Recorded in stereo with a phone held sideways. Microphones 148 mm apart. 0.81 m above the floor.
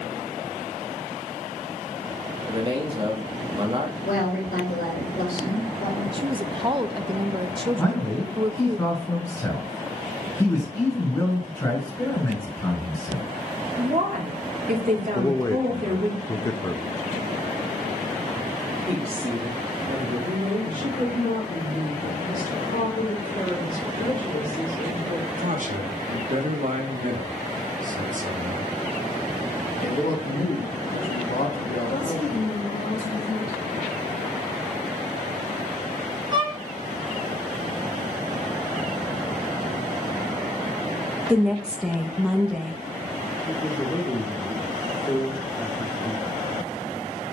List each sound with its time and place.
2.5 s a man speaking: 35° right (ahead or behind), 1.7 m
4.0 s a woman speaking: 80° left, 4.5 m
6.1 s a woman speaking: 35° right (ahead or behind), 0.6 m
7.8 s a man speaking: 20° left (ahead or behind), 5 m
13.8 s a woman speaking: 65° right (ahead or behind), 2 m
15.2 s a man speaking: 25° left (ahead or behind), 0.6 m
18.9 s a woman speaking: 50° right (ahead or behind), 2.5 m
20.7 s a woman speaking: 80° left, 3.5 m
25.4 s a man speaking: 60° right (ahead or behind), 1.4 m
29.8 s a man speaking: 75° left (ahead or behind), 4.5 m
31.9 s a woman speaking: 60° left (ahead or behind), 2.5 m
36.3 s a violin: 30° right (ahead or behind), 1.8 m
41.3 s a woman speaking: 10° right (ahead or behind), 1.0 m
43.5 s a man speaking: 10° left (ahead or behind), 1.8 m